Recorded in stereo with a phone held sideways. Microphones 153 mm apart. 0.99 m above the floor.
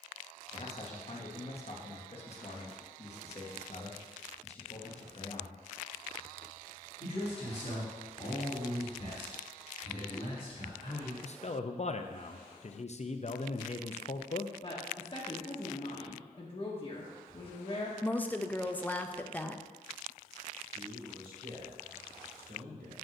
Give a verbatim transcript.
That's actually funny. If anyone's talking about Christmas card, he used to say to his mother, and she told him to play on. He dressed himself all in his best, and at last got out. This fellow who bought it now, did he see Belden and Haven's folk book? But a second cousin of mine, a Drovier, was a rare... Most of the girls laughed at that. He was dead. So dead.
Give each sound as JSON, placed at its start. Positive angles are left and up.
{"t": 0.5, "sound": "a man speaking", "side_deg": 45, "distance_m": 1.5}
{"t": 7.0, "sound": "a man speaking", "side_deg": 45, "distance_m": 3.5}
{"t": 11.2, "sound": "a man speaking", "side_deg": 45, "distance_m": 0.5}
{"t": 14.6, "sound": "a woman speaking", "side_deg": 35, "distance_m": 1.2}
{"t": 18.0, "sound": "a woman speaking", "side_deg": 10, "distance_m": 0.5}
{"t": 20.8, "sound": "a man speaking", "side_deg": -70, "distance_m": 2.5}